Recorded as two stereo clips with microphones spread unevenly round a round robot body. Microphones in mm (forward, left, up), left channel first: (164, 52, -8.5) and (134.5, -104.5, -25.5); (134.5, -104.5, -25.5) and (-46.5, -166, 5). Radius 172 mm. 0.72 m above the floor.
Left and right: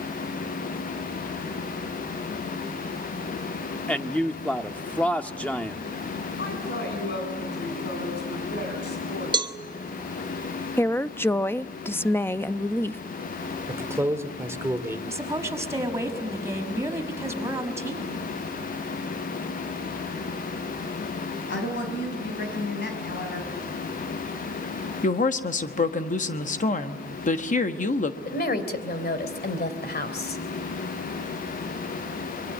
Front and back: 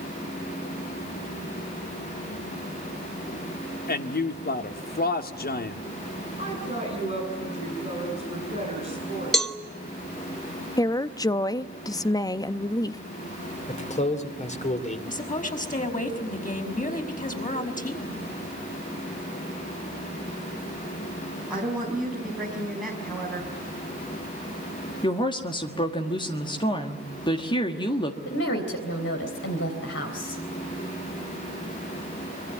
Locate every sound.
3.9 s a man speaking: 5° right, 1.6 m
6.4 s a woman speaking: 80° left, 8 m
9.3 s a cowbell: 60° right, 1.5 m
10.8 s a woman speaking: 5° left, 0.6 m
13.7 s a man speaking: 30° right, 3 m
15.1 s a woman speaking: 30° right, 5 m
21.5 s a woman speaking: 110° left, 4.5 m
25.0 s a woman speaking: 65° left, 1.3 m
28.2 s a woman speaking: 60° left, 3 m